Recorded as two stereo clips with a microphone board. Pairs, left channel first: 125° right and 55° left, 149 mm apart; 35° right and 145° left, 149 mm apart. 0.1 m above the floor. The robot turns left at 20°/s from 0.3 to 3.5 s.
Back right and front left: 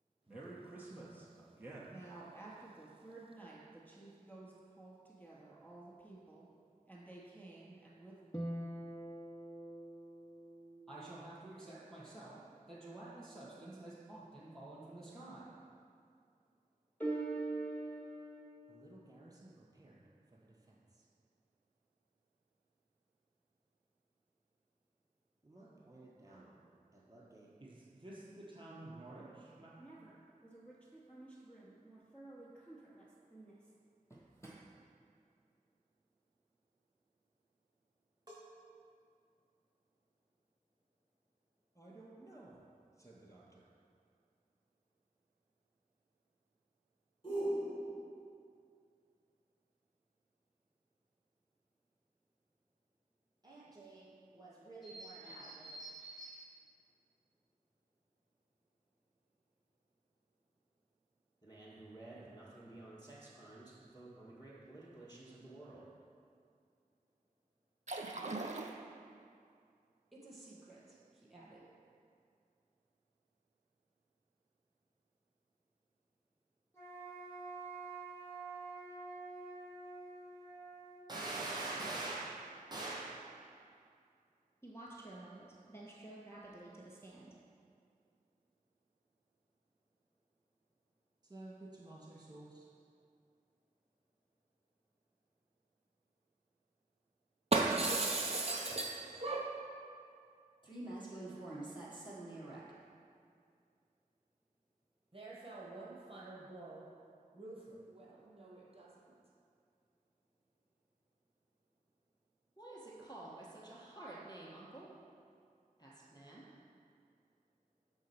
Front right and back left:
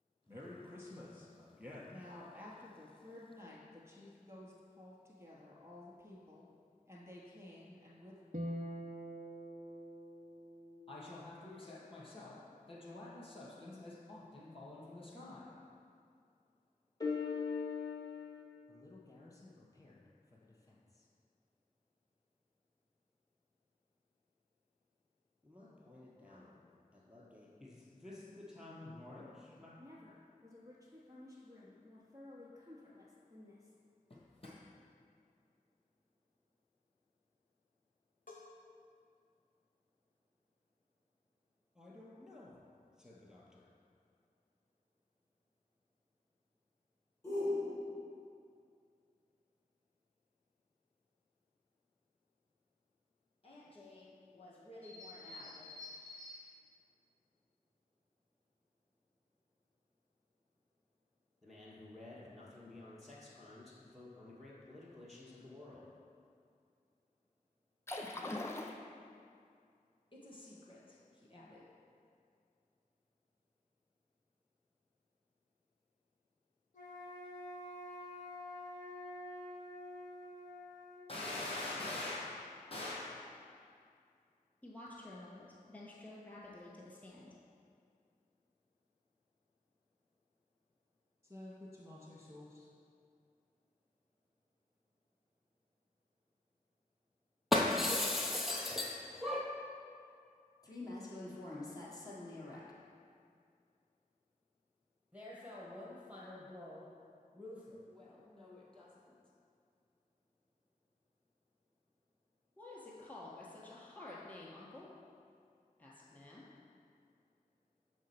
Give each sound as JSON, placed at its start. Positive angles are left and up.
{"t": 0.3, "sound": "a man speaking", "azimuth_deg": 120, "distance_m": 1.2}
{"t": 1.9, "sound": "a woman speaking", "azimuth_deg": -150, "distance_m": 1.2}
{"t": 8.3, "sound": "a guitar", "azimuth_deg": 170, "distance_m": 0.7}
{"t": 10.9, "sound": "a man speaking", "azimuth_deg": -40, "distance_m": 1.9}
{"t": 17.0, "sound": "a piano", "azimuth_deg": -60, "distance_m": 1.0}
{"t": 18.7, "sound": "a man speaking", "azimuth_deg": 15, "distance_m": 1.3}
{"t": 25.4, "sound": "a man speaking", "azimuth_deg": 80, "distance_m": 1.3}
{"t": 27.6, "sound": "a man speaking", "azimuth_deg": 60, "distance_m": 1.3}
{"t": 29.8, "sound": "a woman speaking", "azimuth_deg": 165, "distance_m": 1.2}
{"t": 34.1, "sound": "a drawer", "azimuth_deg": -60, "distance_m": 1.2}
{"t": 38.3, "sound": "a bell", "azimuth_deg": -10, "distance_m": 2.0}
{"t": 41.8, "sound": "a man speaking", "azimuth_deg": -135, "distance_m": 1.1}
{"t": 47.2, "sound": "a shout", "azimuth_deg": -100, "distance_m": 1.8}
{"t": 53.4, "sound": "a woman speaking", "azimuth_deg": 0, "distance_m": 2.0}
{"t": 54.8, "sound": "a bird", "azimuth_deg": 140, "distance_m": 1.0}
{"t": 61.4, "sound": "a man speaking", "azimuth_deg": -125, "distance_m": 1.5}
{"t": 67.9, "sound": "a splash", "azimuth_deg": 35, "distance_m": 0.6}
{"t": 70.1, "sound": "a woman speaking", "azimuth_deg": -35, "distance_m": 1.7}
{"t": 76.7, "sound": "a flute", "azimuth_deg": -55, "distance_m": 1.9}
{"t": 81.1, "sound": "a gunshot", "azimuth_deg": 0, "distance_m": 1.4}
{"t": 84.6, "sound": "a woman speaking", "azimuth_deg": -95, "distance_m": 1.1}
{"t": 91.2, "sound": "a woman speaking", "azimuth_deg": 90, "distance_m": 2.0}
{"t": 97.5, "sound": "breaking glass", "azimuth_deg": 60, "distance_m": 0.8}
{"t": 100.6, "sound": "a woman speaking", "azimuth_deg": -85, "distance_m": 1.6}
{"t": 105.1, "sound": "a woman speaking", "azimuth_deg": 70, "distance_m": 1.8}
{"t": 107.9, "sound": "a woman speaking", "azimuth_deg": 50, "distance_m": 1.6}
{"t": 112.6, "sound": "a woman speaking", "azimuth_deg": -100, "distance_m": 1.2}